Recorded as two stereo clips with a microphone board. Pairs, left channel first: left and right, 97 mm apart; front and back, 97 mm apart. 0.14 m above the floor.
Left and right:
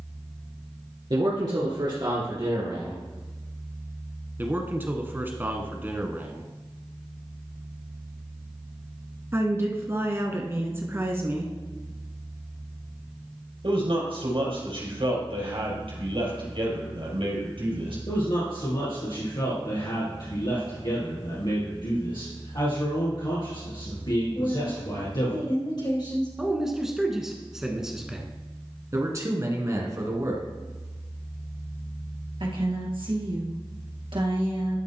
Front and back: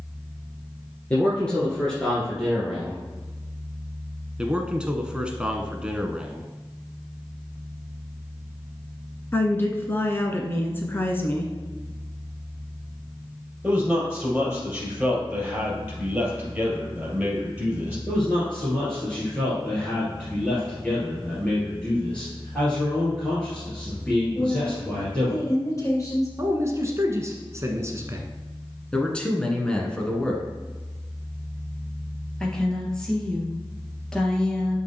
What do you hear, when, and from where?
1.1 s a man speaking: 75° right, 2.5 m; by 3.0 s 110° right, 1.7 m
4.4 s a man speaking: 115° right, 1.1 m
9.3 s a woman speaking: 50° right, 1.2 m
13.6 s a man speaking: 105° right, 4 m
18.1 s a man speaking: 75° left, 3 m
24.4 s a woman speaking: 55° left, 3.5 m
26.4 s a man speaking: 170° right, 1.2 m
28.9 s a man speaking: 75° right, 1.6 m
32.4 s a woman speaking: 80° right, 2.5 m